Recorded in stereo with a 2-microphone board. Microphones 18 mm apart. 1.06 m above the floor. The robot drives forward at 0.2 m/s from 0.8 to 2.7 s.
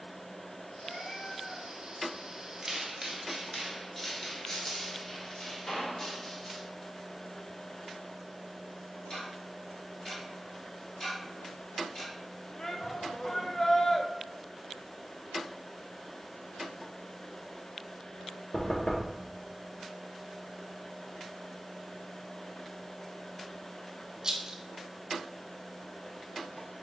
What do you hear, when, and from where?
0.8 s a cat meowing: 45° left (ahead or behind), 1.9 m; by 1.6 s 50° left (ahead or behind), 1.8 m
2.6 s footsteps: 25° right (ahead or behind), 1.2 m; by 6.6 s 55° left (ahead or behind), 2.5 m
9.1 s ticking: 55° left (ahead or behind), 1.6 m
12.6 s a shout: 40° left (ahead or behind), 0.6 m
18.5 s knocking: 65° left (ahead or behind), 0.7 m
24.2 s a rattle: 35° right (ahead or behind), 0.6 m